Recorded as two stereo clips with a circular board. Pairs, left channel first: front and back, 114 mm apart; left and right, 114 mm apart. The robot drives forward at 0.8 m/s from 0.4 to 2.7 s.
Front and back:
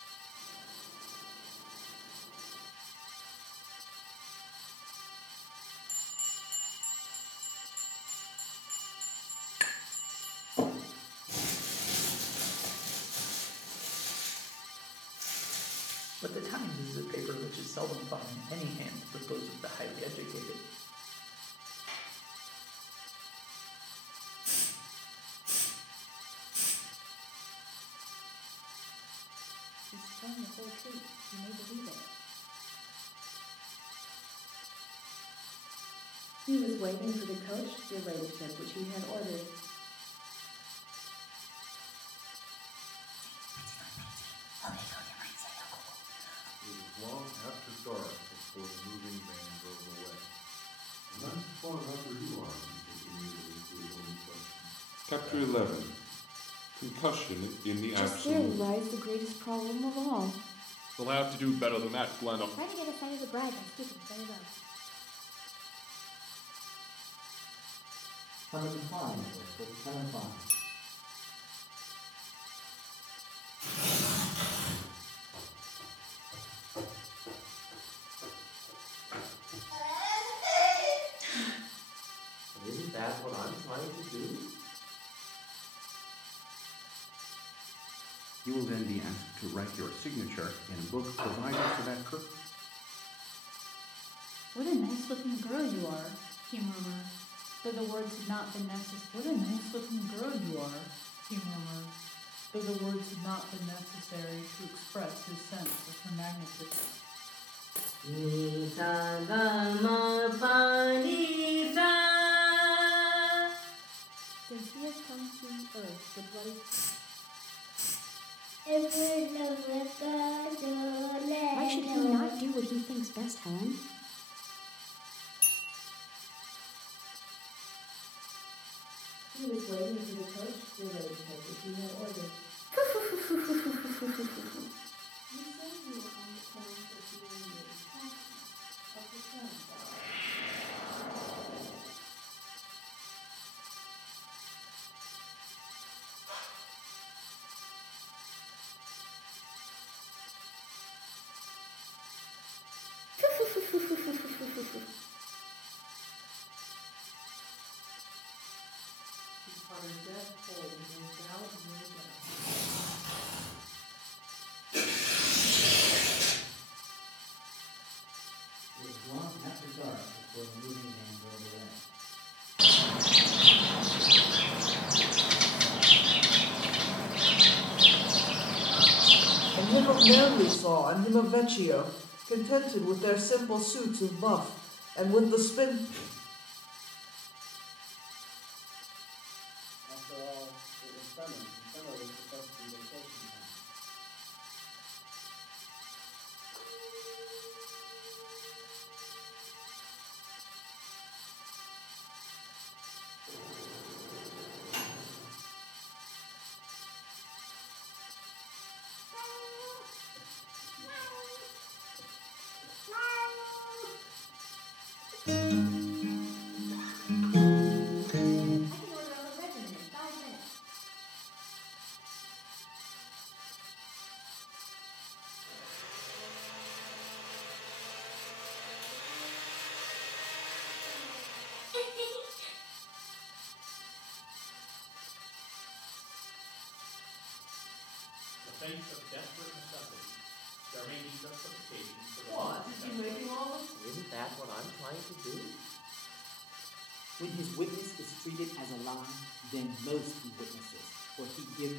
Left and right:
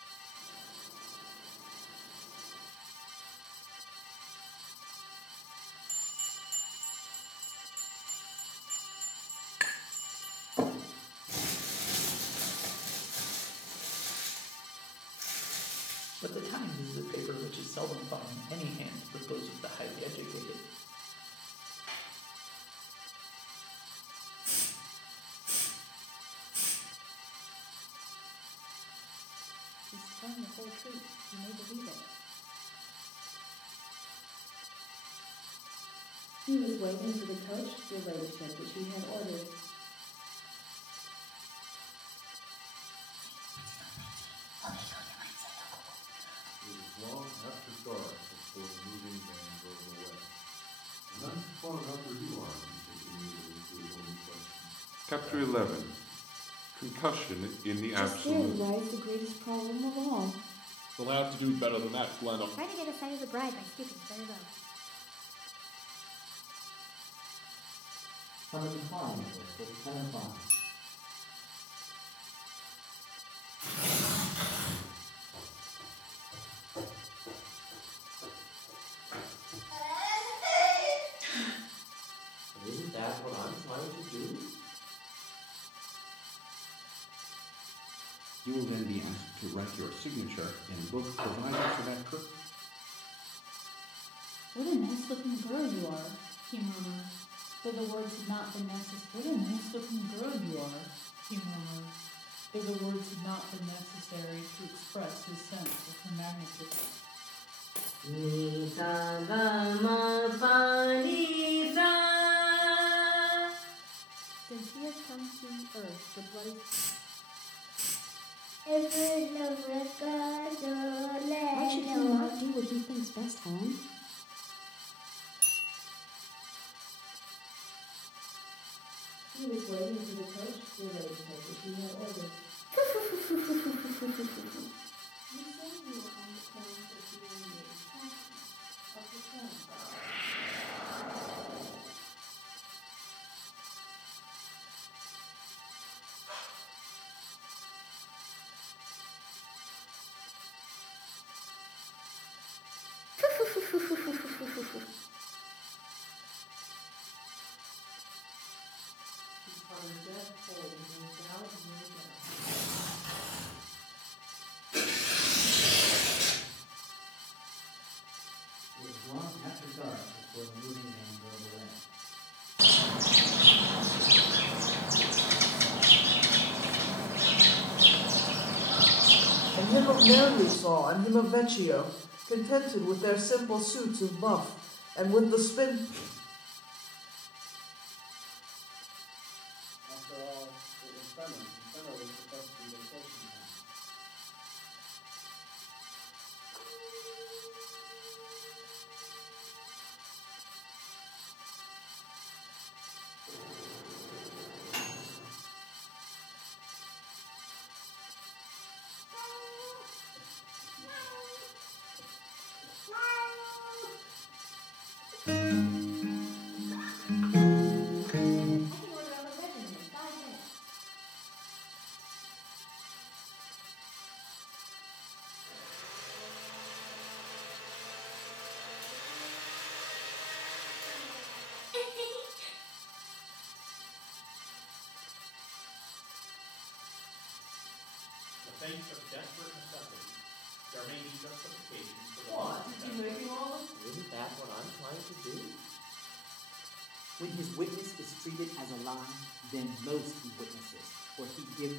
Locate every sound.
5.9 s a bell: 70° right, 0.8 m
9.6 s tapping: 20° right, 0.9 m
11.3 s crumpling: 155° right, 2 m
16.2 s a man speaking: 120° left, 1.0 m
21.9 s dishes clattering: 165° left, 2.5 m
24.4 s a hiss: 160° left, 2.5 m
29.9 s a woman speaking: straight behind, 0.8 m
36.5 s a woman speaking: 95° left, 1.1 m
43.2 s whispering: 60° right, 0.7 m
46.6 s a man speaking: 90° left, 1.4 m
51.1 s a man speaking: straight behind, 3 m
55.1 s a man speaking: 15° right, 0.6 m
58.0 s a woman speaking: 95° right, 0.7 m
61.0 s a man speaking: 95° right, 0.6 m
62.6 s a woman speaking: 25° right, 0.6 m
68.5 s a man speaking: 130° left, 1.6 m
70.5 s a bell: 160° right, 0.8 m
73.6 s tearing paper: 165° right, 2 m
75.3 s running footsteps: 120° left, 3 m; by 79.6 s 140° left, 4.5 m
79.7 s a baby crying: 160° right, 3 m
81.2 s a gasp: 155° right, 1.2 m
82.5 s a man speaking: 120° left, 1.5 m
88.5 s a man speaking: 70° right, 0.6 m
91.2 s dishes clattering: 150° right, 3.5 m
94.5 s a woman speaking: 80° left, 0.8 m
99.1 s a woman speaking: 75° left, 1.2 m
105.7 s a dropped coin: 30° right, 1.2 m
108.0 s singing: 140° left, 2.5 m
114.5 s a woman speaking: 140° left, 0.6 m
116.7 s a hiss: 5° right, 0.7 m
118.7 s singing: 160° right, 0.8 m
121.5 s a woman speaking: 95° left, 0.5 m
125.4 s a bell: 145° right, 2 m
129.3 s a woman speaking: 110° left, 3 m
132.7 s laughter: 105° left, 1.1 m
135.3 s a woman speaking: 170° left, 2.5 m
139.7 s a whoosh: 5° left, 0.8 m
146.2 s breathing: 165° right, 3.5 m
153.2 s laughter: 175° right, 0.6 m
159.5 s a woman speaking: 125° left, 2 m
162.2 s tearing paper: 150° right, 3 m
164.7 s tearing paper: straight behind, 3 m
168.8 s a man speaking: 160° right, 2.5 m
172.6 s a bird: 110° right, 0.5 m
179.6 s a woman speaking: 40° left, 0.8 m
185.9 s a whoosh: 65° right, 1.2 m
189.8 s a man speaking: 160° left, 4.5 m
196.6 s a clink: 165° left, 4.5 m
203.3 s a microwave: 175° left, 3.5 m
209.1 s a cat meowing: 120° left, 1.8 m
215.3 s a guitar: 165° right, 0.8 m
218.7 s a woman speaking: 130° left, 1.2 m
225.4 s a blender: 150° right, 2.5 m
231.7 s a giggle: straight behind, 3 m
238.4 s a man speaking: 155° left, 4 m
242.3 s a woman speaking: 150° left, 3 m
243.8 s a man speaking: 95° right, 1.0 m
247.2 s a man speaking: 30° right, 0.8 m